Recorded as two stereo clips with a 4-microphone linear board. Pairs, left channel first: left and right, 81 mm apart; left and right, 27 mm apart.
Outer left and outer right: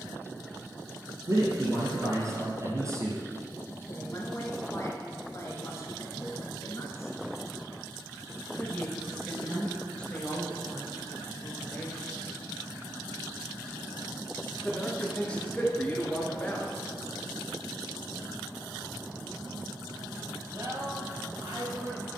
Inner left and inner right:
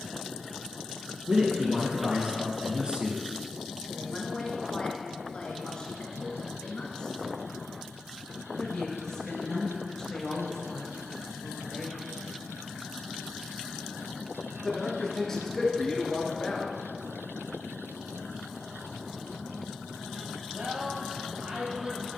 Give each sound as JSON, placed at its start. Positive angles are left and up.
{"t": 1.3, "sound": "a man speaking", "side_deg": -45, "distance_m": 2.0}
{"t": 3.9, "sound": "a woman speaking", "side_deg": 35, "distance_m": 1.4}
{"t": 8.6, "sound": "a woman speaking", "side_deg": 15, "distance_m": 1.8}
{"t": 14.6, "sound": "a man speaking", "side_deg": 15, "distance_m": 1.2}
{"t": 20.5, "sound": "a woman speaking", "side_deg": -45, "distance_m": 1.8}